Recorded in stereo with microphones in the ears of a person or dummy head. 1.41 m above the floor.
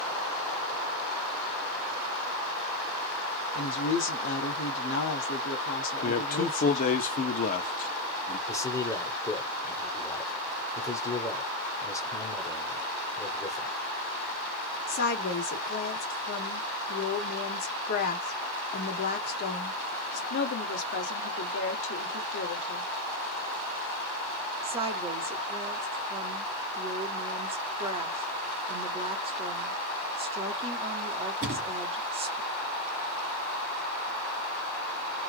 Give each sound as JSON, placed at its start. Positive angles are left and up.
{"t": 3.5, "sound": "a woman speaking", "side_deg": 55, "distance_m": 0.6}
{"t": 6.0, "sound": "a man speaking", "side_deg": 40, "distance_m": 0.6}
{"t": 8.5, "sound": "a man speaking", "side_deg": 20, "distance_m": 0.6}
{"t": 14.9, "sound": "a woman speaking", "side_deg": 50, "distance_m": 1.3}
{"t": 20.3, "sound": "a woman speaking", "side_deg": 60, "distance_m": 1.0}
{"t": 24.6, "sound": "a woman speaking", "side_deg": -30, "distance_m": 1.1}
{"t": 31.4, "sound": "a thud", "side_deg": -45, "distance_m": 1.7}